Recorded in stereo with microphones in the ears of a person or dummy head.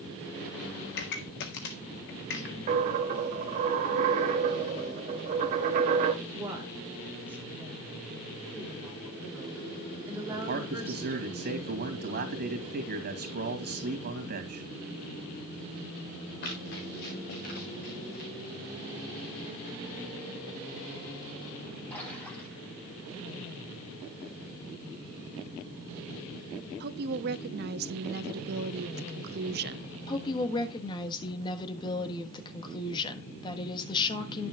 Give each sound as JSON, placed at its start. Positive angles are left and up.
{"t": 0.9, "sound": "a pop", "side_deg": 60, "distance_m": 1.5}
{"t": 2.7, "sound": "a dropped coin", "side_deg": -40, "distance_m": 1.8}
{"t": 6.2, "sound": "a woman speaking", "side_deg": -10, "distance_m": 5.0}
{"t": 10.3, "sound": "a man speaking", "side_deg": -55, "distance_m": 2.0}
{"t": 16.4, "sound": "running footsteps", "side_deg": 55, "distance_m": 5.5}
{"t": 21.9, "sound": "a splash", "side_deg": 10, "distance_m": 8.0}
{"t": 26.8, "sound": "a woman speaking", "side_deg": -55, "distance_m": 0.7}
{"t": 30.1, "sound": "a woman speaking", "side_deg": 25, "distance_m": 1.4}